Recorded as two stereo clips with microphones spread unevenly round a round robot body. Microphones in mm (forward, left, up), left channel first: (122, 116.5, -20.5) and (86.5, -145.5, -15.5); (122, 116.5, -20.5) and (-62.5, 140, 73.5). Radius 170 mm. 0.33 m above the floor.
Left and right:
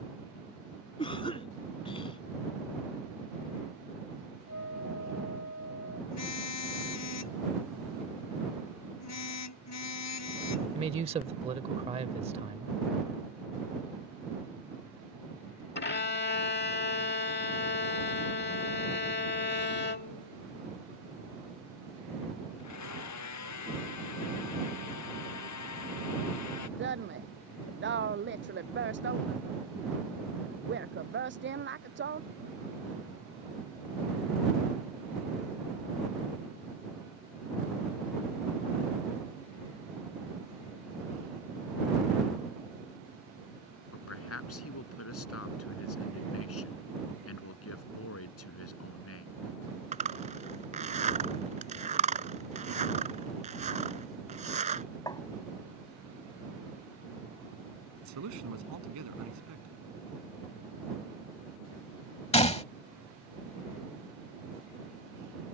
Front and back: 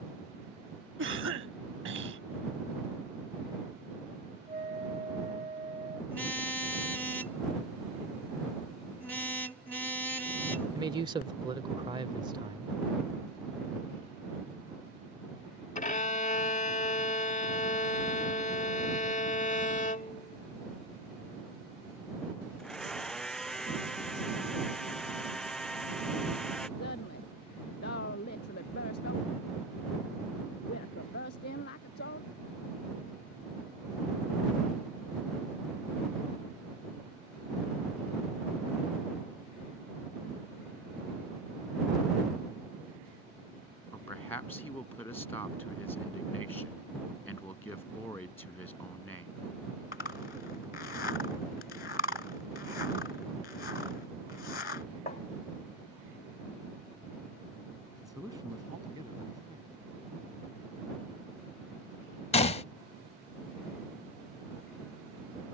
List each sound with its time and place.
1.0 s a cough: 155° left
4.5 s a flute: 120° left
6.1 s a car horn: 75° left
10.8 s a man speaking: 85° right
15.8 s a violin: 35° left
22.6 s a blender: 80° left
26.8 s a woman speaking: 55° right
43.9 s a man speaking: 60° left
49.9 s a zipper: 35° right
55.1 s tapping: 10° left
58.0 s a man speaking: 100° right
62.3 s a gunshot: 20° left